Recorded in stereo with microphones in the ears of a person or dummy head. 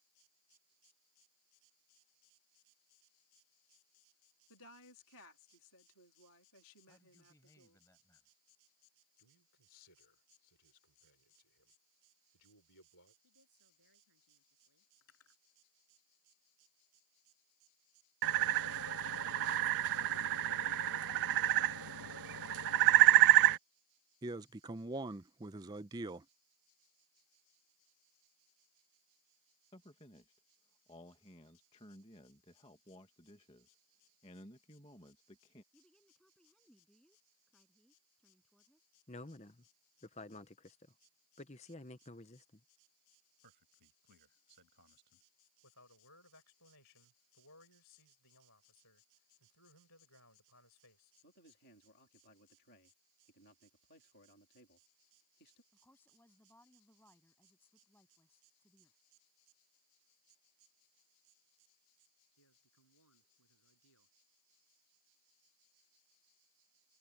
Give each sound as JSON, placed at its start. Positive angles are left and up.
{"t": 4.5, "sound": "a woman speaking", "side_deg": 75}
{"t": 6.9, "sound": "a man speaking", "side_deg": 20}
{"t": 9.2, "sound": "a man speaking", "side_deg": 75}
{"t": 13.2, "sound": "a woman speaking", "side_deg": -80}
{"t": 15.0, "sound": "cutlery clinking", "side_deg": 80}
{"t": 18.2, "sound": "a bird", "side_deg": -80}
{"t": 24.2, "sound": "a man speaking", "side_deg": -20}
{"t": 29.7, "sound": "a man speaking", "side_deg": 30}
{"t": 35.7, "sound": "a woman speaking", "side_deg": 5}
{"t": 39.1, "sound": "a man speaking", "side_deg": 25}
{"t": 43.4, "sound": "a man speaking", "side_deg": -65}
{"t": 45.6, "sound": "a man speaking", "side_deg": 75}
{"t": 51.2, "sound": "a man speaking", "side_deg": 55}
{"t": 55.7, "sound": "a woman speaking", "side_deg": 10}
{"t": 62.4, "sound": "a man speaking", "side_deg": 85}